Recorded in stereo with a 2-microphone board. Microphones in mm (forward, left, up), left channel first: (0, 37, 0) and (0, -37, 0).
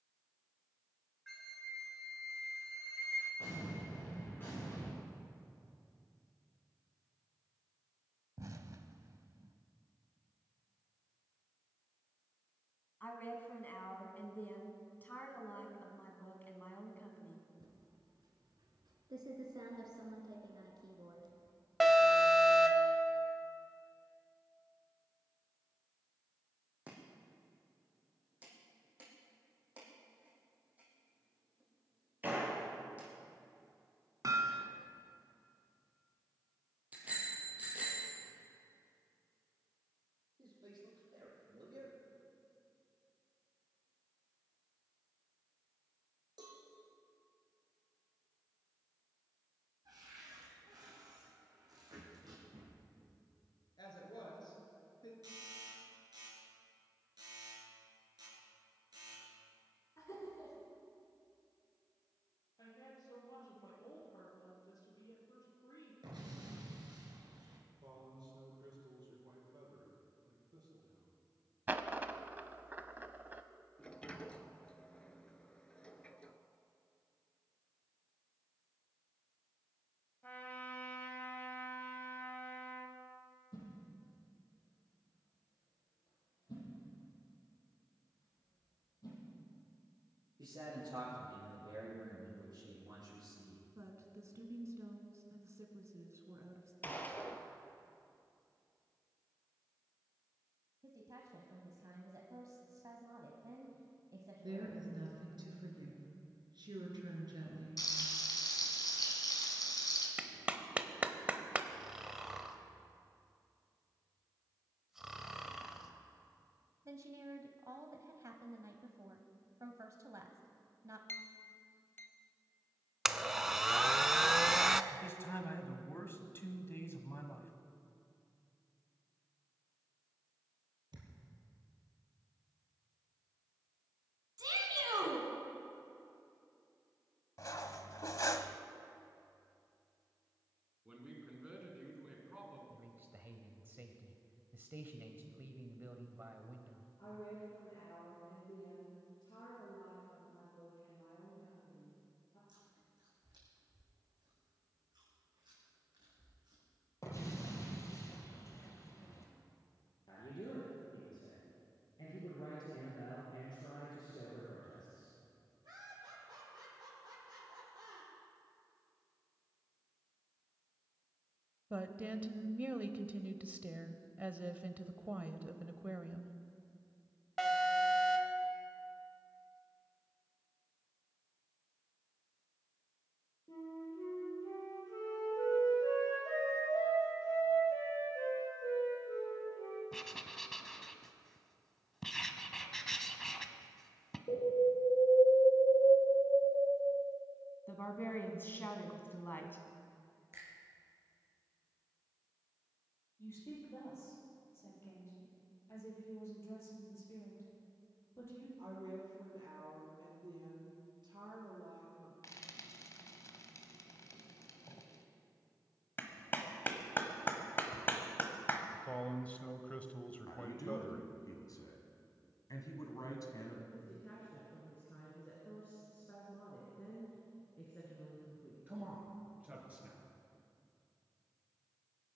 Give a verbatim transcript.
I read for an hour and then, tired alike of my book and my own company, This is the sound of someone typing on a keyboard. His face looks very familiar. As it was, things. Ahead so much of my old heart plans as to be at first free. Fallen snow crystals are quite feathery, like thistledown. She sat and talked to me in the very room in which she had once received. But the stooping stones and the cypresses were out of. His detachment from his kind was at first spasmodic, then exceptionally. There is nothing to forgive, she returned gently. Then she narrated all that had happened the night before, from first to last. Not. At this time, I had the worst two days of my life. Damn you! When we've converted you to a proper. They reached the haven in safety, the station agent leaving the building by a window. I read for an hour and then, tired alike of my book and my own company, How do you do it? He would say. And he would write to Annabelle and try to stow her protests. But Danton merely continued to stare, as if into the quiet of an aquarium. The barbarians shouted with delight. You speak thus, said Genji, as if he was addressing the spirit. But you. I read for an hour and then, tired alike of. Fallen snow crystals are How quite feathery, he would say. And he would write Anna. His detachment from his kind was at first spasmodic, then exceptionally complete. Come on, tell us now.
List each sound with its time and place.
1.3 s a flute: 5° left (ahead or behind), 3.5 m
3.4 s an explosion: 30° left (ahead or behind), 7 m
8.4 s an explosion: 50° right (ahead or behind), 0.9 m
13.0 s a woman speaking: 25° left (ahead or behind), 2.5 m
17.6 s typing on a keyboard: 65° right (ahead or behind), 2 m
21.8 s an alarm: centre (ahead or behind), 1.5 m
26.9 s chopping: 20° right (ahead or behind), 4 m
32.2 s a gunshot: 25° right (ahead or behind), 5 m
34.2 s hammering: 50° right (ahead or behind), 1.6 m
36.9 s a bicycle bell: 20° right (ahead or behind), 5.5 m
40.4 s a man speaking: 70° right (ahead or behind), 7 m
46.4 s a cowbell: 70° right (ahead or behind), 5 m
49.9 s a cupboard door: 60° right (ahead or behind), 5 m
53.8 s a woman speaking: 75° left (ahead or behind), 4 m
55.2 s a doorbell: 70° right (ahead or behind), 5 m
60.0 s laughter: 40° left (ahead or behind), 3 m
62.6 s a woman speaking: 55° left (ahead or behind), 5.5 m
66.0 s an explosion: 75° right (ahead or behind), 3.5 m
67.7 s a man speaking: 70° right (ahead or behind), 6.5 m
71.7 s a dropped coin: 25° right (ahead or behind), 0.7 m
73.8 s a sliding door: 15° left (ahead or behind), 0.9 m
80.2 s a trumpet: 25° left (ahead or behind), 1.8 m
83.5 s a whoosh: 60° left (ahead or behind), 5.5 m
90.4 s a man speaking: 70° right (ahead or behind), 5.5 m
93.8 s a woman speaking: 40° right (ahead or behind), 2.5 m
96.8 s a gunshot: 25° left (ahead or behind), 1.4 m
100.8 s a woman speaking: 50° right (ahead or behind), 1.6 m
104.4 s a woman speaking: 75° right (ahead or behind), 4 m
107.8 s frying: 60° left (ahead or behind), 2.5 m
110.2 s a clap: 20° right (ahead or behind), 0.9 m
111.7 s snoring: 5° right (ahead or behind), 1.3 m
116.8 s a woman speaking: 45° right (ahead or behind), 1.2 m
121.1 s a clink: 30° left (ahead or behind), 0.8 m
123.0 s a blender: 5° right (ahead or behind), 0.5 m
124.9 s a man speaking: 35° left (ahead or behind), 1.6 m
130.9 s a thud: 75° right (ahead or behind), 3 m
134.4 s a shout: 60° right (ahead or behind), 2.5 m
137.4 s cutlery clinking: 50° left (ahead or behind), 0.8 m
140.8 s a man speaking: 15° right (ahead or behind), 3 m
142.7 s a man speaking: 30° right (ahead or behind), 1.2 m
147.0 s a woman speaking: 70° left (ahead or behind), 6.5 m
152.5 s chewing: 75° right (ahead or behind), 7 m
157.0 s an explosion: 45° left (ahead or behind), 3 m
160.1 s a man speaking: 75° left (ahead or behind), 5 m
165.6 s laughter: 75° right (ahead or behind), 6.5 m
171.7 s a woman speaking: 20° right (ahead or behind), 0.9 m
177.4 s an alarm: 5° left (ahead or behind), 1.9 m
183.5 s a flute: 55° left (ahead or behind), 5.5 m
189.9 s writing: 5° left (ahead or behind), 1.0 m
194.3 s an alarm: 75° left (ahead or behind), 7.5 m
197.7 s a woman speaking: 30° left (ahead or behind), 1.9 m
200.3 s a finger snap: 35° right (ahead or behind), 3.5 m
203.2 s a woman speaking: 35° left (ahead or behind), 6.5 m
208.6 s a woman speaking: 80° right, 5.5 m
212.2 s frying: 45° left (ahead or behind), 1.4 m
216.0 s a clap: 30° left (ahead or behind), 1.3 m
218.7 s a man speaking: 20° left (ahead or behind), 1.1 m
220.3 s a man speaking: 55° left (ahead or behind), 1.9 m
223.7 s a woman speaking: 25° left (ahead or behind), 3 m
228.7 s a man speaking: 20° right (ahead or behind), 5 m